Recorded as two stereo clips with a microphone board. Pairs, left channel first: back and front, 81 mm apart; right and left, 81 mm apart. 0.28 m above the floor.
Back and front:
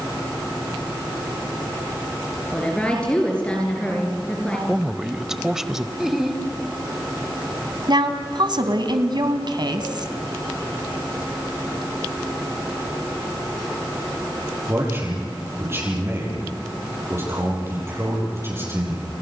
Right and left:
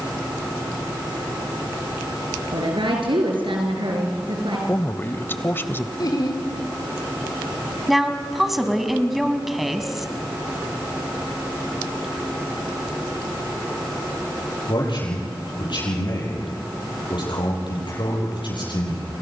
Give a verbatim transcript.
Whatever I do is done in a hurry. It's like... Formerly, its course was a... Now, possibly in your case... Fortune, which he made, was called the Code of Justine.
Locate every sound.
2.5 s a woman speaking: 105° left, 4.5 m
4.7 s a man speaking: 80° right, 1.0 m
6.0 s laughter: 85° right, 2 m
7.9 s a woman speaking: straight ahead, 2 m
14.7 s a man speaking: 60° right, 9.5 m